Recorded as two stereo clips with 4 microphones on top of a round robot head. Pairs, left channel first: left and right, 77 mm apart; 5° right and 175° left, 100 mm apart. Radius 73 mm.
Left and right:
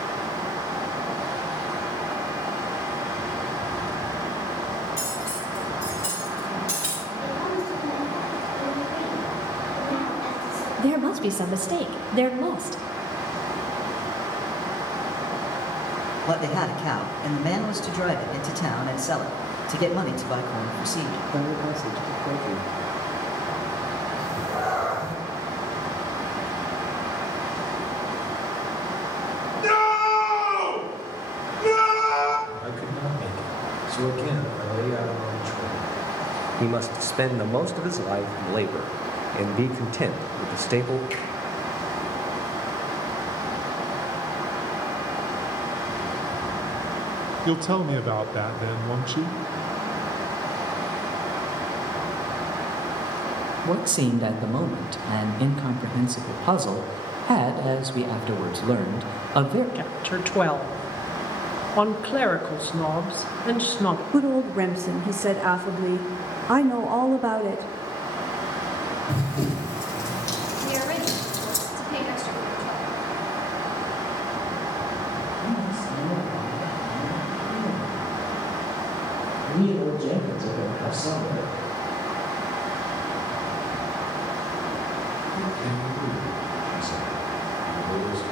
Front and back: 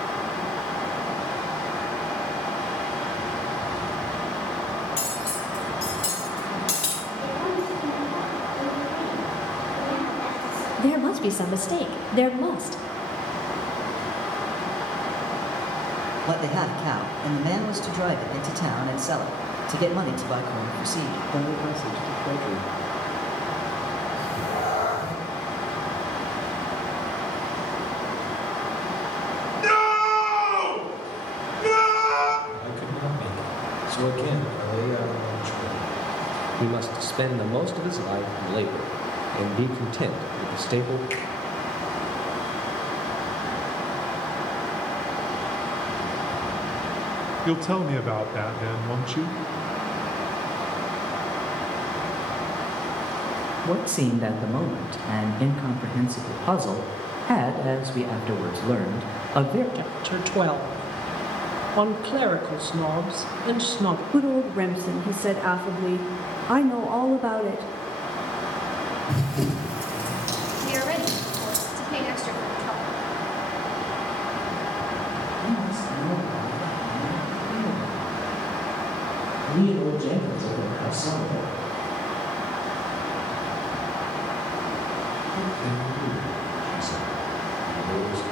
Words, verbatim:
There must be some mistake. There must. But they had a cow, and the man was to drive it into town and sell it, to get money to buy corn for seed. Direct message to poultry. No! No! I could not make it. So again, I lay out on the trail. He must spend the most of his life in labor and be content with the staple. You'll tell me about that then, won't you? What seemed at the moment an incomprehensible puzzle had, as we afterwards learned, a very... Chapter twelve. On clerical snobs and snobs. Good old Remsen, he said affably. I know all about it. We are ready, of course, to pay extra for the trouble. You must know about that. We and old Jenkins are going to have somewhere. What can we do? She said.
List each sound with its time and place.
5.0 s cutlery clinking: 25° left, 3.5 m
7.2 s a woman speaking: 70° left, 5 m
10.8 s a woman speaking: 55° right, 0.9 m
16.3 s a man speaking: 125° left, 1.0 m
21.3 s a man speaking: 50° right, 1.2 m
24.2 s a cat meowing: 5° left, 1.7 m
29.6 s a scream: 80° left, 4.5 m
32.5 s a man speaking: 5° right, 2.5 m
36.6 s a man speaking: 145° right, 0.8 m
41.1 s a finger snap: 60° left, 2.5 m
47.5 s a man speaking: 100° right, 0.7 m
53.6 s a man speaking: 105° right, 0.9 m
59.8 s a woman speaking: 155° left, 0.9 m
64.1 s a woman speaking: 120° right, 0.6 m
69.1 s running footsteps: 70° left, 1.3 m; by 71.6 s 135° left, 2.5 m
70.6 s a woman speaking: 80° left, 3 m
75.4 s a man speaking: 85° left, 2 m
79.5 s a woman speaking: 60° left, 3 m
85.3 s a man speaking: 90° left, 6 m